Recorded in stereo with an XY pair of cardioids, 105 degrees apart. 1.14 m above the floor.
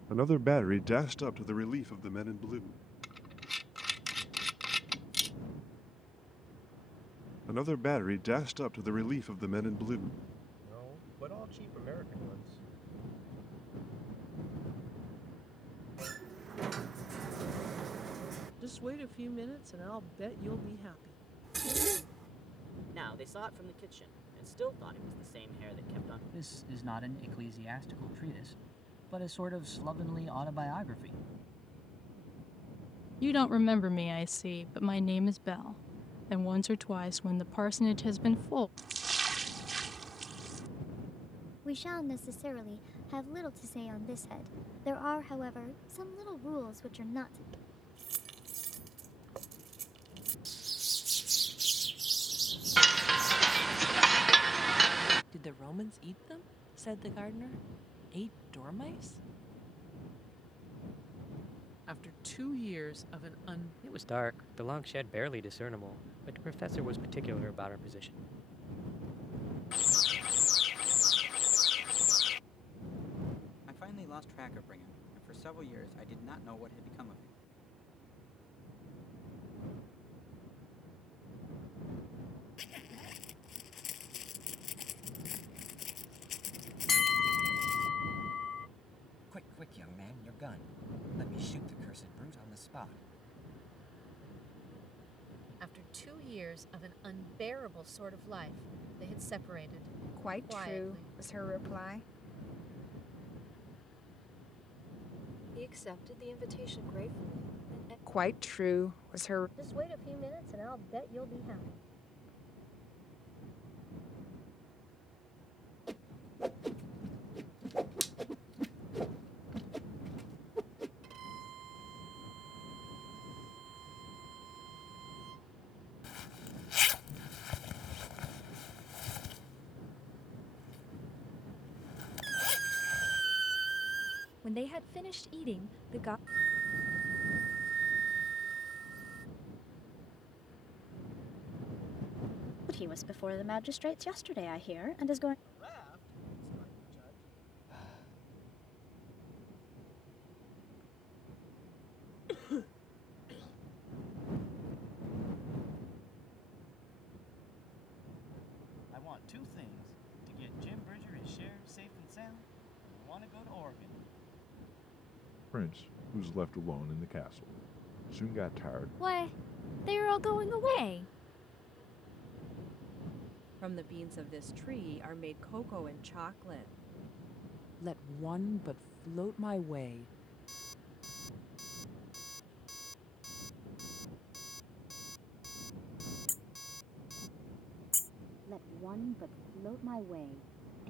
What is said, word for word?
Another battery dashed up to the relief of the men in blue. Another battery dashed up to the relief of the men in blue. No, but all cheap American ones. Just wait a few minutes and I'll bet you'll be happy. Now, they saw it from the kitchen and still thought it was the same hair that kept on. This is not an ecclesiastical treatise, but a sort of slovenly autobiography. You don't remember me, I see, but my name is Belle. And once or twice when the parsonage has been full. We shall necessarily have little to say on this head. There are, however, some little rules which are not. Did the Romans eat them? Said the gardener. Ate dormice? After two years of an un... It was dark, the long shed barely discernible, but the professor was particular about our position. I finally lost track of Brigham, and for several years I did not know what had become of him. Quick, quick, young man, your gun. Let me shoot the cursed brute on the spot. After two years of an unbearable sort of life, they had separated. Quite quietly. True, was her reply. He accepted the invitation gratefully. And Quite true, was her... Just wait a few minutes and I'll bet you'll be happy. When they had finished eating, the god... But he was before the magistrates yesterday, I hear, and is going... Raft? Exclaimed the judge. I want two things. To get Jim Bridger his share safe and sound, and I want to go to Oregon. Prince, who was left alone in the castle, soon got tired. Why, they are all going away. From the beans of this tree are made cocoa and chocolate. Let one but float my way. Let one but float my way.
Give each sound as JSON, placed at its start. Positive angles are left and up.
{"t": 0.1, "sound": "a man speaking", "azimuth_deg": -60}
{"t": 3.0, "sound": "breathing", "azimuth_deg": 5}
{"t": 7.5, "sound": "a man speaking", "azimuth_deg": 5}
{"t": 10.6, "sound": "a man speaking", "azimuth_deg": -60}
{"t": 16.0, "sound": "a sliding door", "azimuth_deg": -45}
{"t": 18.6, "sound": "a woman speaking", "azimuth_deg": -20}
{"t": 21.4, "sound": "a zipper", "azimuth_deg": -30}
{"t": 22.9, "sound": "a man speaking", "azimuth_deg": -35}
{"t": 26.3, "sound": "a man speaking", "azimuth_deg": -5}
{"t": 33.2, "sound": "a woman speaking", "azimuth_deg": 30}
{"t": 38.8, "sound": "a splash", "azimuth_deg": -35}
{"t": 41.6, "sound": "a woman speaking", "azimuth_deg": 15}
{"t": 47.5, "sound": "keys jangling", "azimuth_deg": -65}
{"t": 50.5, "sound": "a bird", "azimuth_deg": -35}
{"t": 52.8, "sound": "a chime", "azimuth_deg": -25}
{"t": 55.3, "sound": "a woman speaking", "azimuth_deg": 5}
{"t": 61.9, "sound": "a woman speaking", "azimuth_deg": -5}
{"t": 63.8, "sound": "a man speaking", "azimuth_deg": 0}
{"t": 69.7, "sound": "an alarm", "azimuth_deg": 65}
{"t": 73.7, "sound": "a man speaking", "azimuth_deg": 45}
{"t": 82.6, "sound": "a zipper", "azimuth_deg": 60}
{"t": 86.9, "sound": "a bell", "azimuth_deg": 40}
{"t": 89.3, "sound": "a man speaking", "azimuth_deg": -5}
{"t": 95.6, "sound": "a woman speaking", "azimuth_deg": -40}
{"t": 100.2, "sound": "a woman speaking", "azimuth_deg": 15}
{"t": 105.5, "sound": "a woman speaking", "azimuth_deg": 20}
{"t": 108.1, "sound": "a woman speaking", "azimuth_deg": 50}
{"t": 109.6, "sound": "a woman speaking", "azimuth_deg": -5}
{"t": 115.9, "sound": "a whoosh", "azimuth_deg": -10}
{"t": 121.0, "sound": "a violin", "azimuth_deg": -70}
{"t": 126.0, "sound": "a zipper", "azimuth_deg": 65}
{"t": 132.2, "sound": "a squeak", "azimuth_deg": -25}
{"t": 134.4, "sound": "a woman speaking", "azimuth_deg": 5}
{"t": 136.3, "sound": "a flute", "azimuth_deg": -50}
{"t": 142.7, "sound": "a woman speaking", "azimuth_deg": 50}
{"t": 145.4, "sound": "a man speaking", "azimuth_deg": 40}
{"t": 147.7, "sound": "breathing", "azimuth_deg": 35}
{"t": 152.3, "sound": "a cough", "azimuth_deg": 60}
{"t": 158.9, "sound": "a man speaking", "azimuth_deg": 65}
{"t": 165.5, "sound": "a man speaking", "azimuth_deg": 35}
{"t": 169.0, "sound": "a woman speaking", "azimuth_deg": 40}
{"t": 173.6, "sound": "a woman speaking", "azimuth_deg": -50}
{"t": 177.8, "sound": "a woman speaking", "azimuth_deg": 25}
{"t": 180.5, "sound": "an alarm clock", "azimuth_deg": 5}
{"t": 186.3, "sound": "hammering", "azimuth_deg": 15}
{"t": 188.5, "sound": "a woman speaking", "azimuth_deg": -50}